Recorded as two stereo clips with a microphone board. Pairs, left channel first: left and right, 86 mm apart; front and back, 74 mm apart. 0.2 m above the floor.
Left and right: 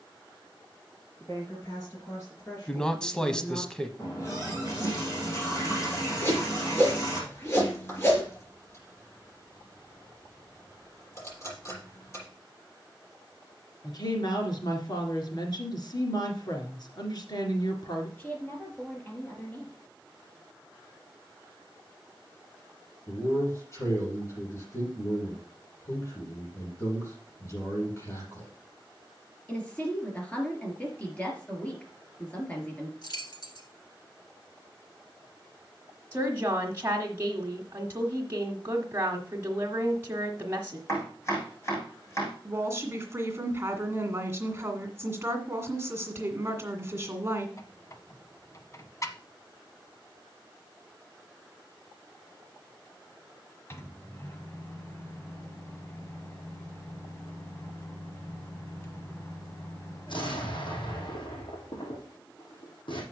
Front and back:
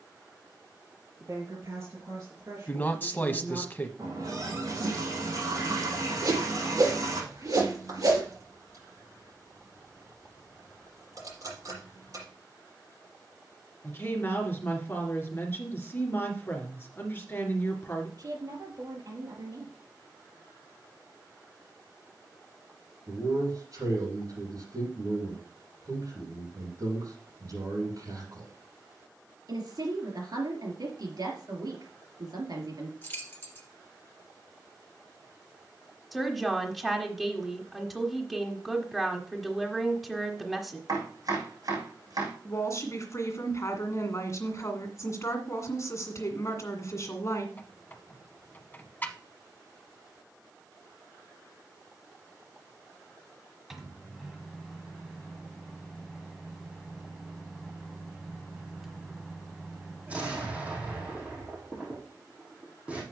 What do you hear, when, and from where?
1.2 s a woman speaking: 145° left, 5 m; by 3.7 s 150° left, 3 m
2.7 s a man speaking: 20° left, 1.0 m
4.0 s a running tap: 145° left, 5.5 m
6.2 s a whoosh: 150° left, 4 m
7.6 s dripping: 145° left, 6 m
13.8 s a woman speaking: 60° left, 2.5 m
18.2 s a woman speaking: 155° left, 4 m
23.1 s a man speaking: 145° left, 6.5 m
29.5 s a woman speaking: 165° left, 3.5 m
33.0 s keys jangling: 60° left, 2.5 m
36.1 s a woman speaking: 90° right, 1.2 m
40.9 s chopping: 150° left, 6.5 m
42.5 s a woman speaking: 40° right, 2.0 m
47.6 s a squeak: 55° left, 0.9 m
53.7 s a microwave: 100° left, 1.5 m
60.1 s an explosion: 110° left, 3.5 m